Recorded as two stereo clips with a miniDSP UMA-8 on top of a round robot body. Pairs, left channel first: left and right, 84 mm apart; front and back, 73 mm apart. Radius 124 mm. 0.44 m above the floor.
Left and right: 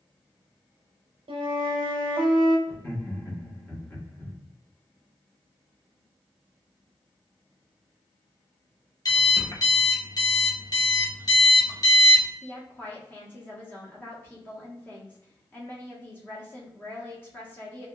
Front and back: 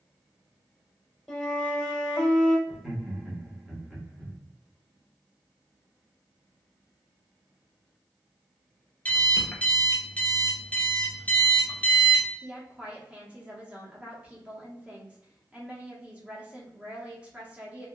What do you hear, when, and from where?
1.3 s a flute: 80° right, 0.6 m
2.7 s laughter: 120° left, 1.2 m
9.1 s an alarm clock: 65° left, 0.8 m
12.4 s a woman speaking: 130° left, 1.1 m